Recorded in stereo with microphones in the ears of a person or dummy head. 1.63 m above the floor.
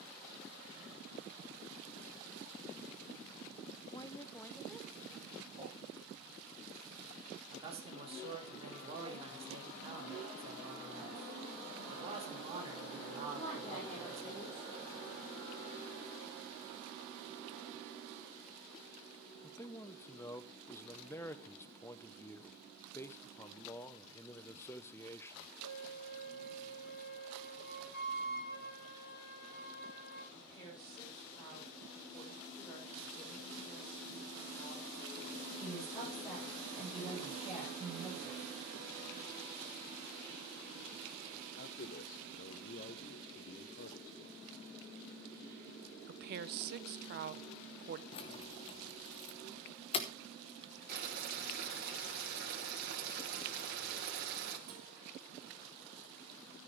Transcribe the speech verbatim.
Why are you going with it? Oh. Augustine was sure to bring glory on his native town, said Barnabas. It was an honor to be the honor of the What they wanted to know was an American's point of view, based upon long and intimate association. He is upset and he doesn't care. He knows it. After this, no new ideas to be incarnated. Prepare six trout for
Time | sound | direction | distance
3.9 | a woman speaking | 25° left (ahead or behind) | 0.6 m
5.5 | a whoosh | 35° right (ahead or behind) | 6 m
7.5 | a man speaking | 30° right (ahead or behind) | 3.5 m
13.3 | a woman speaking | 15° left (ahead or behind) | 5.5 m
19.4 | a man speaking | 15° left (ahead or behind) | 0.8 m
25.6 | a flute | 65° left (ahead or behind) | 4 m
30.3 | a woman speaking | 25° left (ahead or behind) | 7.5 m
35.6 | a woman speaking | centre (ahead or behind) | 8.5 m
41.6 | a man speaking | 50° left (ahead or behind) | 0.7 m
46.1 | a woman speaking | 60° right (ahead or behind) | 0.8 m
48.1 | keys jangling | 30° left (ahead or behind) | 0.9 m
50.9 | boiling | 55° right (ahead or behind) | 2.5 m
54.7 | a guitar | 50° right (ahead or behind) | 6.5 m